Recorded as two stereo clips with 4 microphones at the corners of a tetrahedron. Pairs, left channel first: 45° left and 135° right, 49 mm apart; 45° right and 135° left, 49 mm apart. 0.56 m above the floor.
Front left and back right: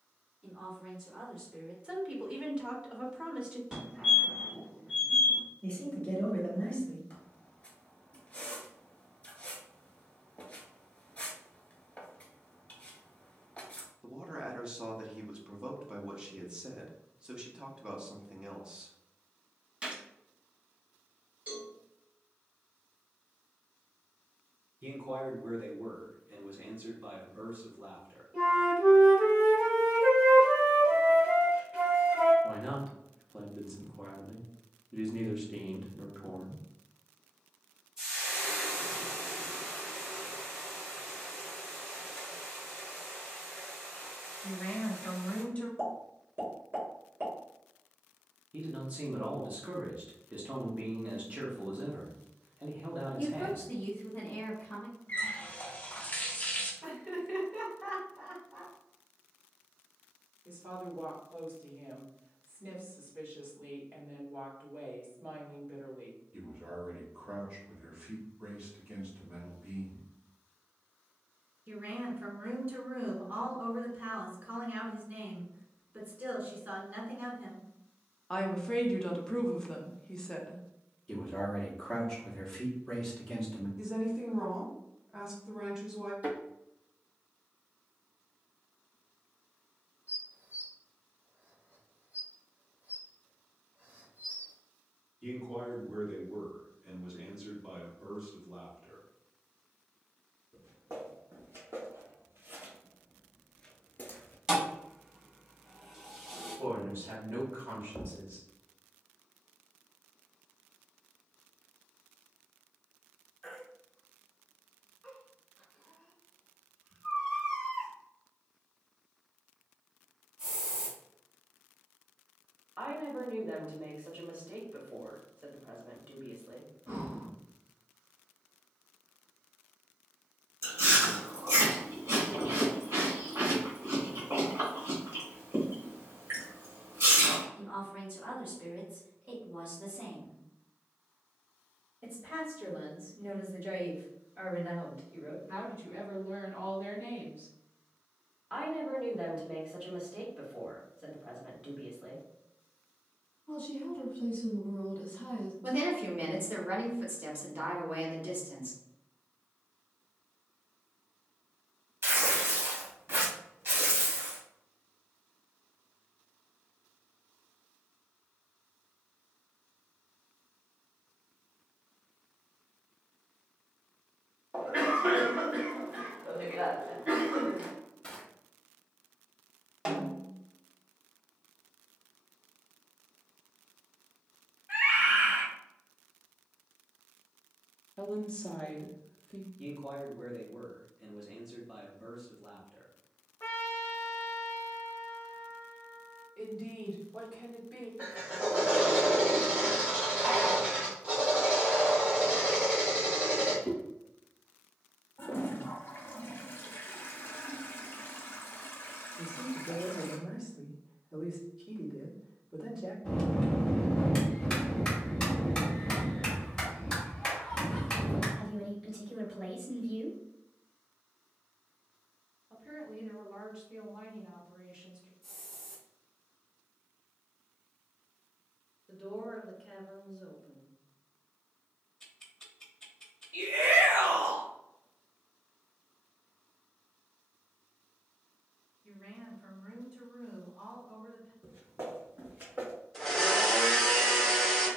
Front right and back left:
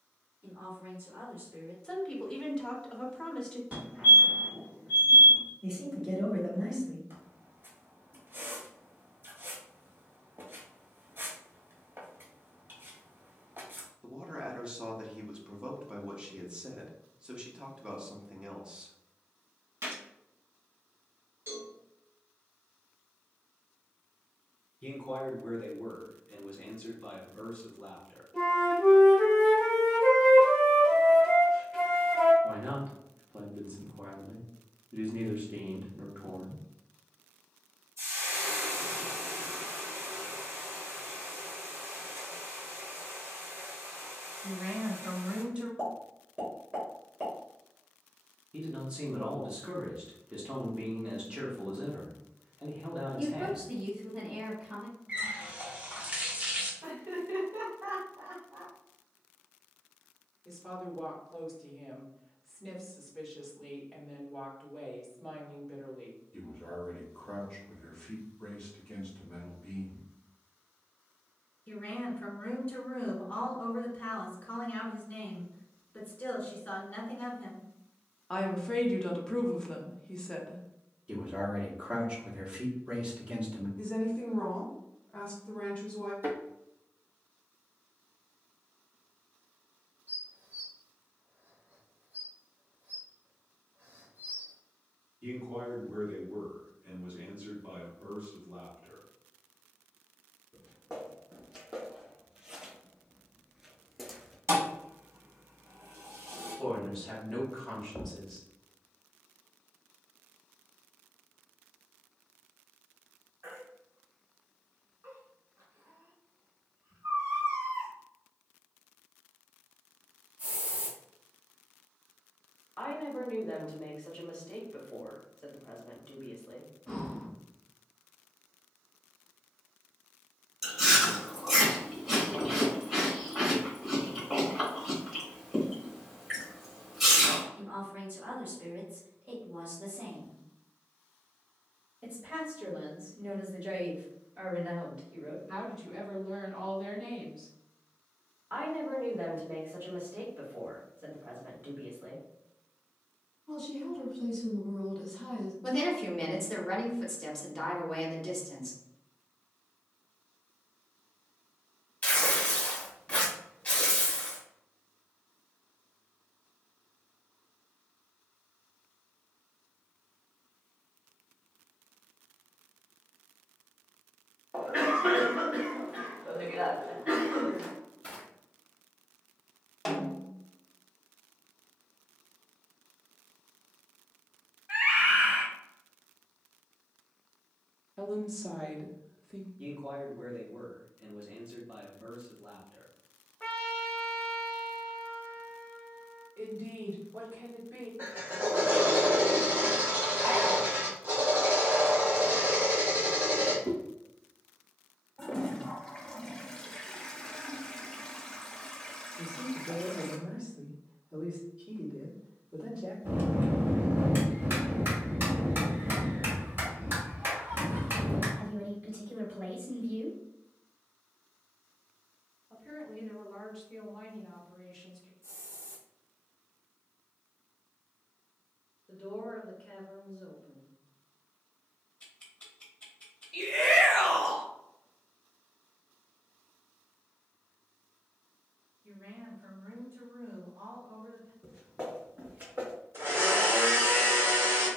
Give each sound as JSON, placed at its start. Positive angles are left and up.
{"t": 0.4, "sound": "a woman speaking", "azimuth_deg": 160, "distance_m": 1.8}
{"t": 1.8, "sound": "a woman speaking", "azimuth_deg": -100, "distance_m": 0.8}
{"t": 3.7, "sound": "a fire alarm", "azimuth_deg": 170, "distance_m": 1.9}
{"t": 5.6, "sound": "a man speaking", "azimuth_deg": 75, "distance_m": 1.1}
{"t": 7.1, "sound": "a squeak", "azimuth_deg": 105, "distance_m": 1.1}
{"t": 14.0, "sound": "a man speaking", "azimuth_deg": 180, "distance_m": 0.6}
{"t": 19.8, "sound": "a gunshot", "azimuth_deg": 160, "distance_m": 0.8}
{"t": 21.5, "sound": "a cowbell", "azimuth_deg": 170, "distance_m": 1.8}
{"t": 24.8, "sound": "a man speaking", "azimuth_deg": -100, "distance_m": 1.3}
{"t": 28.3, "sound": "a flute", "azimuth_deg": -120, "distance_m": 1.2}
{"t": 32.4, "sound": "a man speaking", "azimuth_deg": 145, "distance_m": 0.8}
{"t": 38.0, "sound": "frying", "azimuth_deg": 145, "distance_m": 1.7}
{"t": 44.4, "sound": "a woman speaking", "azimuth_deg": 90, "distance_m": 1.0}
{"t": 45.8, "sound": "a pop", "azimuth_deg": -155, "distance_m": 1.7}
{"t": 48.5, "sound": "a man speaking", "azimuth_deg": -170, "distance_m": 0.7}
{"t": 53.2, "sound": "a woman speaking", "azimuth_deg": 75, "distance_m": 1.0}
{"t": 55.1, "sound": "a running tap", "azimuth_deg": 95, "distance_m": 0.6}
{"t": 56.8, "sound": "laughter", "azimuth_deg": 165, "distance_m": 1.9}
{"t": 60.5, "sound": "a woman speaking", "azimuth_deg": -130, "distance_m": 1.2}
{"t": 66.3, "sound": "a man speaking", "azimuth_deg": -110, "distance_m": 1.0}
{"t": 71.7, "sound": "a woman speaking", "azimuth_deg": -95, "distance_m": 1.2}
{"t": 78.3, "sound": "a woman speaking", "azimuth_deg": 0, "distance_m": 0.6}
{"t": 81.1, "sound": "a man speaking", "azimuth_deg": 125, "distance_m": 0.9}
{"t": 83.8, "sound": "a woman speaking", "azimuth_deg": -70, "distance_m": 1.0}
{"t": 86.2, "sound": "a thud", "azimuth_deg": 170, "distance_m": 1.3}
{"t": 90.1, "sound": "dishes clattering", "azimuth_deg": 180, "distance_m": 1.1}
{"t": 95.2, "sound": "a man speaking", "azimuth_deg": 160, "distance_m": 1.3}
{"t": 100.5, "sound": "footsteps", "azimuth_deg": -145, "distance_m": 1.9}
{"t": 104.5, "sound": "a thud", "azimuth_deg": 150, "distance_m": 1.0}
{"t": 106.6, "sound": "a woman speaking", "azimuth_deg": -120, "distance_m": 1.8}
{"t": 108.0, "sound": "a thud", "azimuth_deg": 15, "distance_m": 0.5}
{"t": 113.4, "sound": "a baby crying", "azimuth_deg": 130, "distance_m": 1.0}
{"t": 120.4, "sound": "a hiss", "azimuth_deg": 160, "distance_m": 1.2}
{"t": 122.8, "sound": "a woman speaking", "azimuth_deg": -105, "distance_m": 1.0}
{"t": 126.9, "sound": "breathing", "azimuth_deg": -120, "distance_m": 1.6}
{"t": 130.6, "sound": "chewing", "azimuth_deg": -140, "distance_m": 1.5}
{"t": 137.6, "sound": "a woman speaking", "azimuth_deg": 175, "distance_m": 1.3}
{"t": 142.0, "sound": "a woman speaking", "azimuth_deg": -160, "distance_m": 1.9}
{"t": 145.5, "sound": "a woman speaking", "azimuth_deg": -135, "distance_m": 1.7}
{"t": 148.5, "sound": "a woman speaking", "azimuth_deg": 155, "distance_m": 1.5}
{"t": 153.5, "sound": "a woman speaking", "azimuth_deg": 35, "distance_m": 1.2}
{"t": 155.6, "sound": "a woman speaking", "azimuth_deg": -120, "distance_m": 1.0}
{"t": 162.0, "sound": "tearing paper", "azimuth_deg": -105, "distance_m": 1.2}
{"t": 174.5, "sound": "a cough", "azimuth_deg": -170, "distance_m": 1.1}
{"t": 178.0, "sound": "crushing", "azimuth_deg": -5, "distance_m": 0.8}
{"t": 179.8, "sound": "a snare drum", "azimuth_deg": -135, "distance_m": 0.7}
{"t": 184.7, "sound": "a scream", "azimuth_deg": -175, "distance_m": 1.4}
{"t": 188.0, "sound": "a woman speaking", "azimuth_deg": 60, "distance_m": 0.6}
{"t": 189.6, "sound": "a man speaking", "azimuth_deg": 155, "distance_m": 0.6}
{"t": 193.4, "sound": "a trumpet", "azimuth_deg": 20, "distance_m": 0.6}
{"t": 196.4, "sound": "a woman speaking", "azimuth_deg": 145, "distance_m": 1.5}
{"t": 198.0, "sound": "a drill", "azimuth_deg": 170, "distance_m": 1.5}
{"t": 203.7, "sound": "a whoosh", "azimuth_deg": 125, "distance_m": 1.3}
{"t": 205.2, "sound": "a toilet flushing", "azimuth_deg": 30, "distance_m": 0.7}
{"t": 209.2, "sound": "a man speaking", "azimuth_deg": 165, "distance_m": 1.3}
{"t": 213.0, "sound": "a bell", "azimuth_deg": 120, "distance_m": 1.2}
{"t": 218.4, "sound": "a woman speaking", "azimuth_deg": 145, "distance_m": 1.7}
{"t": 222.5, "sound": "a woman speaking", "azimuth_deg": -120, "distance_m": 1.0}
{"t": 225.2, "sound": "a hiss", "azimuth_deg": 135, "distance_m": 1.4}
{"t": 228.9, "sound": "a woman speaking", "azimuth_deg": -35, "distance_m": 0.7}
{"t": 232.0, "sound": "ticking", "azimuth_deg": -15, "distance_m": 0.8}
{"t": 233.3, "sound": "a shout", "azimuth_deg": -130, "distance_m": 1.8}
{"t": 238.8, "sound": "a woman speaking", "azimuth_deg": 165, "distance_m": 1.6}
{"t": 241.4, "sound": "footsteps", "azimuth_deg": -140, "distance_m": 1.5}
{"t": 242.9, "sound": "a blender", "azimuth_deg": 130, "distance_m": 1.2}